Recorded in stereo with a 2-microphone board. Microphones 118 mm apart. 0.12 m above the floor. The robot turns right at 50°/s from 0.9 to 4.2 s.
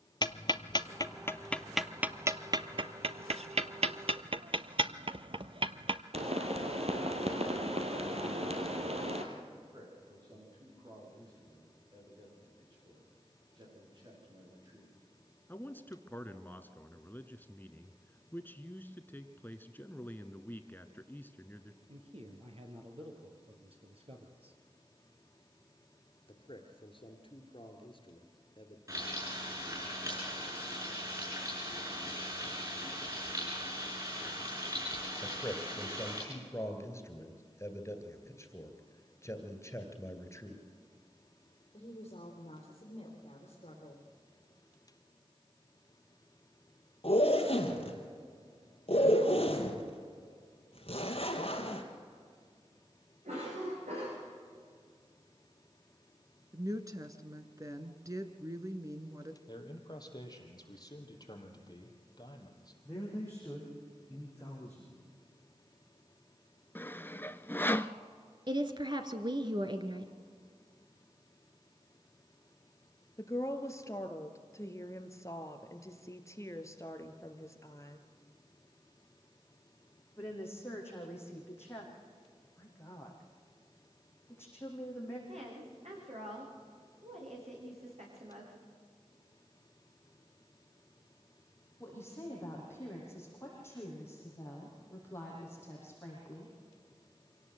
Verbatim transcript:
I once took part in Moscow in a religious meeting which used to take place generally in the week after Easter near the... And here I had not a little hope of useful discoveries. The prick from some two-pronged instrument evident... A prick from some two-pronged instrument, evidently a pitchfork, gently checked my retreat. He resolved not to submit without a struggle. The New Testament, then, did really mean what it... Their incrustations we soon determined to be diamonds. There they stood in thousands. It is perhaps we who are ignorant. The girl was startled to hear him sob and to see tears starting from his eyes. But in this search, I received a check. My God. Which chilled me to the marrow. And, after all, what is it you suspect him of? What you say about appearance is quite true, Miss Savell, replied Miss Tebbs frankly.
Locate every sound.
0.2 s ticking: 40° left (ahead or behind), 0.6 m; by 6.0 s 55° right (ahead or behind), 0.6 m
6.1 s a pop: 65° right (ahead or behind), 2.5 m
9.5 s a man speaking: 40° right (ahead or behind), 9 m
15.5 s a man speaking: 20° left (ahead or behind), 1.1 m
21.9 s a man speaking: 55° right (ahead or behind), 3 m
26.3 s a man speaking: 50° left (ahead or behind), 2 m
28.9 s frying: 30° right (ahead or behind), 7 m
35.2 s a man speaking: 25° left (ahead or behind), 2.5 m
41.7 s a woman speaking: 60° left (ahead or behind), 3.5 m
47.0 s a zipper: 55° left (ahead or behind), 2.5 m
53.2 s a cough: 80° right, 9.5 m
56.5 s a woman speaking: 30° right (ahead or behind), 1.3 m
59.5 s a man speaking: 35° left (ahead or behind), 3 m
62.8 s a man speaking: 15° left (ahead or behind), 4.5 m
66.8 s sawing: 20° left (ahead or behind), 0.5 m
68.5 s a woman speaking: 40° right (ahead or behind), 1.4 m
73.2 s a woman speaking: 25° left (ahead or behind), 1.8 m
80.2 s a woman speaking: 20° left (ahead or behind), 5.5 m
85.3 s a woman speaking: 70° right (ahead or behind), 8 m
91.8 s a woman speaking: 20° left (ahead or behind), 6 m